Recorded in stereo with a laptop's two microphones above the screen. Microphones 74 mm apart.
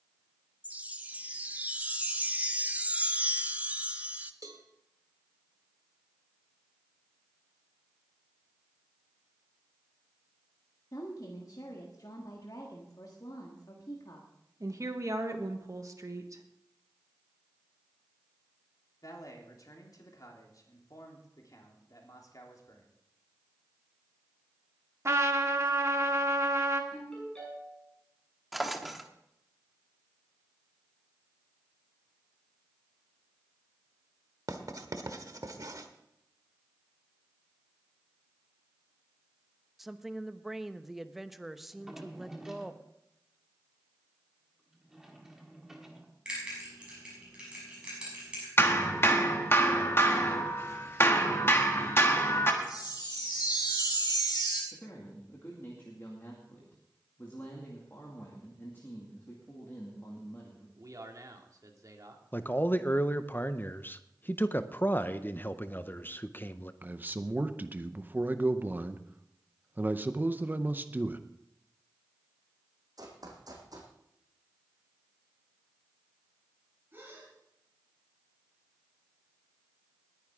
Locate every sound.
0.6 s a chime: 25° right (ahead or behind), 0.7 m
4.4 s a cowbell: 60° right (ahead or behind), 2 m
10.9 s a woman speaking: 60° left (ahead or behind), 1.6 m
14.6 s a woman speaking: 50° right (ahead or behind), 1.4 m
19.0 s a man speaking: 55° left (ahead or behind), 3 m
25.1 s a trumpet: 40° right (ahead or behind), 1.6 m
26.9 s a ringtone: 10° left (ahead or behind), 6.5 m
28.5 s a drawer: 5° right (ahead or behind), 0.8 m
34.5 s writing: 60° right (ahead or behind), 1.3 m
39.8 s a woman speaking: centre (ahead or behind), 1.0 m
41.7 s a drawer: 5° right (ahead or behind), 1.5 m
46.2 s a bell: 15° right (ahead or behind), 6.5 m
48.6 s hammering: 35° left (ahead or behind), 1.3 m
52.6 s a chime: 70° left (ahead or behind), 3 m
54.7 s a man speaking: 30° left (ahead or behind), 2 m
60.8 s a man speaking: 55° right (ahead or behind), 2.5 m
62.3 s a man speaking: 30° left (ahead or behind), 0.6 m
66.8 s a man speaking: 25° right (ahead or behind), 0.6 m
73.0 s running footsteps: 60° right (ahead or behind), 3.5 m
76.9 s a gasp: 30° right (ahead or behind), 3 m